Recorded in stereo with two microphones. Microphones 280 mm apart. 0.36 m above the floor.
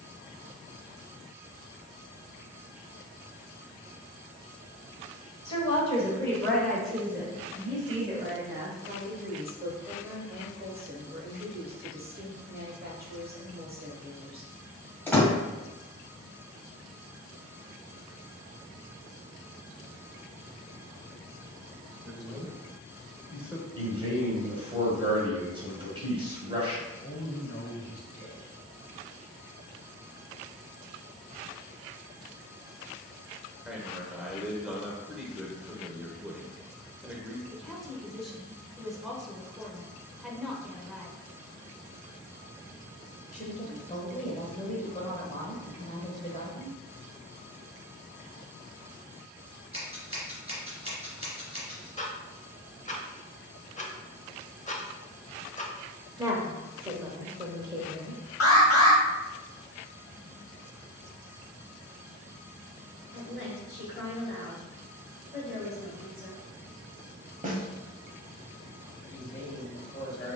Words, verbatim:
Sir Walter is a pretty bright-eyed citizen, and he sees it right enough. While he reads, both Pilgrim and Holston were introduced to distinct manufacturers and wholesale dealers. Invading the four guardians of the peace, Russia. Oh no, he's dead. Hi, Martha. I lived on a pretty good familiar footing. I agree. The captain of the division, who was also a corporal, had not yet arrived. Should we get a soldier and Lily to put on a bonnet and come out into the garden? Now, said Mother, when we came in. At length, she cried aloud, but there was no answer. Invading the four guardians.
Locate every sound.
5.5 s a woman speaking: 25° left (ahead or behind), 1.7 m; by 8.8 s 20° right (ahead or behind), 2.5 m
8.9 s a woman speaking: 35° right (ahead or behind), 1.2 m
15.1 s a door slam: 5° left (ahead or behind), 1.9 m
22.0 s a man speaking: 5° right (ahead or behind), 1.2 m
23.8 s a man speaking: 20° right (ahead or behind), 1.8 m
26.9 s a man speaking: 40° left (ahead or behind), 1.7 m
33.6 s a man speaking: centre (ahead or behind), 0.8 m
37.5 s a woman speaking: centre (ahead or behind), 1.0 m
43.3 s a woman speaking: 25° left (ahead or behind), 1.2 m
49.7 s scissors: 20° right (ahead or behind), 2.0 m
52.0 s ticking: 25° left (ahead or behind), 0.7 m
56.2 s a woman speaking: 15° right (ahead or behind), 0.9 m
58.4 s an alarm: 55° left (ahead or behind), 1.3 m
63.1 s a woman speaking: 20° left (ahead or behind), 1.9 m
67.4 s a snare drum: 30° right (ahead or behind), 0.8 m
69.1 s a man speaking: 30° left (ahead or behind), 1.9 m